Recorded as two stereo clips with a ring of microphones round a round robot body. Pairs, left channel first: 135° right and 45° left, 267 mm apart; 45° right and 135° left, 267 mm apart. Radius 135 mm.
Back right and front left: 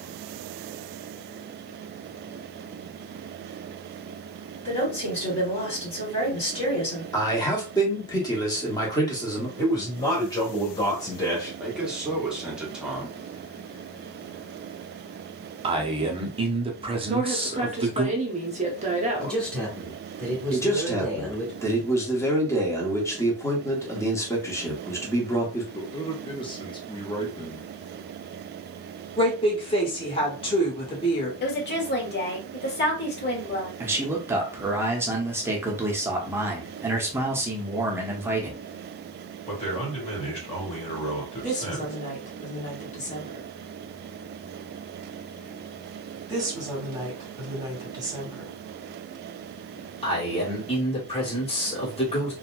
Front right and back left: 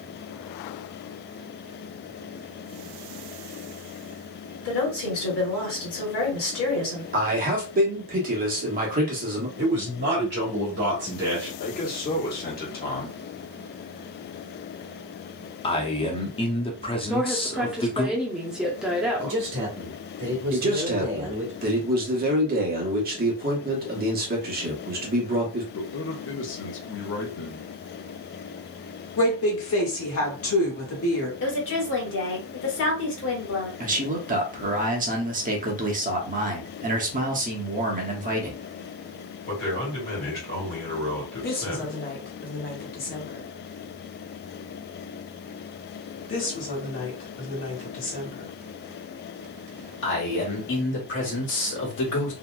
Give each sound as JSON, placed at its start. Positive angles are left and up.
{"t": 4.7, "sound": "a woman speaking", "azimuth_deg": -70, "distance_m": 1.9}
{"t": 7.1, "sound": "a man speaking", "azimuth_deg": 160, "distance_m": 1.2}
{"t": 9.6, "sound": "a man speaking", "azimuth_deg": 155, "distance_m": 1.5}
{"t": 11.6, "sound": "a man speaking", "azimuth_deg": -40, "distance_m": 1.4}
{"t": 15.6, "sound": "a man speaking", "azimuth_deg": 0, "distance_m": 0.7}
{"t": 17.1, "sound": "a woman speaking", "azimuth_deg": 50, "distance_m": 0.8}
{"t": 19.2, "sound": "a man speaking", "azimuth_deg": 140, "distance_m": 1.7}
{"t": 20.5, "sound": "a man speaking", "azimuth_deg": 155, "distance_m": 1.0}
{"t": 25.7, "sound": "a man speaking", "azimuth_deg": -70, "distance_m": 0.9}
{"t": 29.2, "sound": "a woman speaking", "azimuth_deg": -70, "distance_m": 1.3}
{"t": 31.4, "sound": "a woman speaking", "azimuth_deg": -85, "distance_m": 1.2}
{"t": 33.8, "sound": "a man speaking", "azimuth_deg": 120, "distance_m": 0.8}
{"t": 39.5, "sound": "a man speaking", "azimuth_deg": -75, "distance_m": 1.8}
{"t": 41.4, "sound": "a woman speaking", "azimuth_deg": -85, "distance_m": 1.1}
{"t": 46.3, "sound": "a woman speaking", "azimuth_deg": -25, "distance_m": 1.7}
{"t": 50.0, "sound": "a man speaking", "azimuth_deg": -70, "distance_m": 1.5}